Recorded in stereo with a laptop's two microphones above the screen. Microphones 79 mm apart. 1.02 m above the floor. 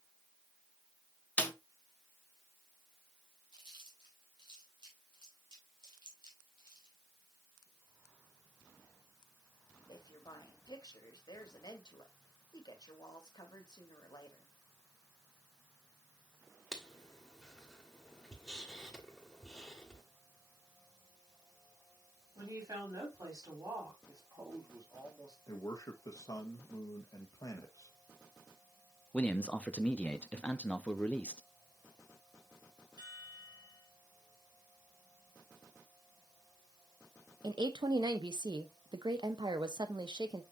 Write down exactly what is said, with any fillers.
If you're buying pictures, there's an end to it. You get your walls covered sooner or later. When you found no place to walk. His pose was almost to worship the sun, moon, and planets. Williams offered to mediate if Antonov were released. In eight twenty-nine B C, the great empire was suddenly shaken.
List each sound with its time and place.
1.4 s a snare drum: 20° left (ahead or behind), 0.9 m
3.5 s chewing: 75° right (ahead or behind), 3 m
9.9 s a woman speaking: 60° left (ahead or behind), 2 m
16.7 s writing: 5° left (ahead or behind), 2 m
22.4 s a woman speaking: 50° right (ahead or behind), 3.5 m
24.1 s a man speaking: 50° right (ahead or behind), 2.5 m
25.5 s a man speaking: 50° left (ahead or behind), 1.4 m
29.1 s a man speaking: 15° left (ahead or behind), 0.6 m
33.0 s a chime: 65° right (ahead or behind), 3.5 m
37.4 s a woman speaking: 70° right (ahead or behind), 0.8 m